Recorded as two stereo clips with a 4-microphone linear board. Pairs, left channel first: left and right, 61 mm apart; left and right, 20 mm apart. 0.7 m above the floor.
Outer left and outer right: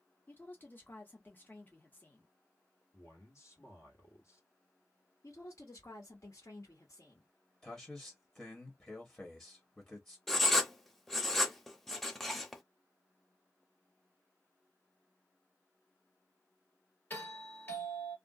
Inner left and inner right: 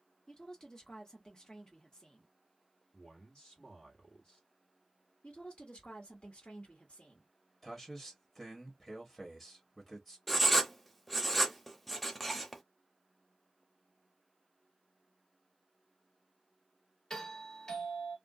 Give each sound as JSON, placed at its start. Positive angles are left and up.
{"t": 0.3, "sound": "a woman speaking", "side_deg": 30, "distance_m": 1.0}
{"t": 2.9, "sound": "a man speaking", "side_deg": 50, "distance_m": 1.7}
{"t": 5.2, "sound": "a woman speaking", "side_deg": 65, "distance_m": 1.4}
{"t": 7.6, "sound": "a man speaking", "side_deg": 25, "distance_m": 1.0}
{"t": 10.3, "sound": "writing", "side_deg": 5, "distance_m": 0.5}
{"t": 17.1, "sound": "a doorbell", "side_deg": 35, "distance_m": 1.8}